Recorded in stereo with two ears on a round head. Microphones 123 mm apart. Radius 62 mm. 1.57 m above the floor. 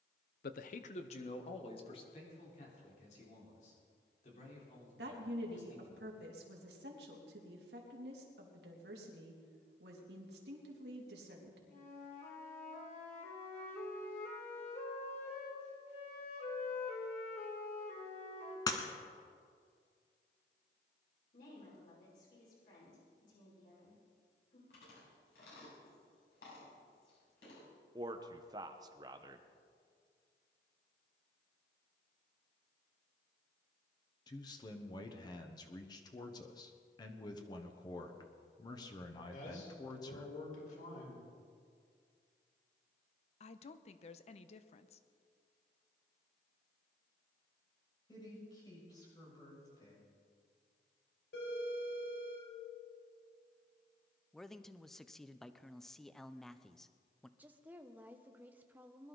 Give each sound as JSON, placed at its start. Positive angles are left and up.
{"t": 0.4, "sound": "a man speaking", "side_deg": 65, "distance_m": 0.7}
{"t": 2.1, "sound": "a man speaking", "side_deg": 50, "distance_m": 4.5}
{"t": 5.0, "sound": "a woman speaking", "side_deg": -80, "distance_m": 3.0}
{"t": 11.7, "sound": "a flute", "side_deg": 50, "distance_m": 3.5}
{"t": 18.7, "sound": "breaking glass", "side_deg": 25, "distance_m": 1.6}
{"t": 21.3, "sound": "a woman speaking", "side_deg": 65, "distance_m": 6.0}
{"t": 24.7, "sound": "chewing", "side_deg": 75, "distance_m": 6.5}
{"t": 27.9, "sound": "a man speaking", "side_deg": -25, "distance_m": 1.0}
{"t": 34.3, "sound": "a man speaking", "side_deg": 30, "distance_m": 1.1}
{"t": 39.3, "sound": "a man speaking", "side_deg": 60, "distance_m": 4.5}
{"t": 43.4, "sound": "a woman speaking", "side_deg": 45, "distance_m": 0.8}
{"t": 48.1, "sound": "a woman speaking", "side_deg": 25, "distance_m": 7.0}
{"t": 51.3, "sound": "a phone ringing", "side_deg": 75, "distance_m": 4.5}
{"t": 54.3, "sound": "a man speaking", "side_deg": 0, "distance_m": 0.6}
{"t": 57.4, "sound": "a woman speaking", "side_deg": -10, "distance_m": 0.9}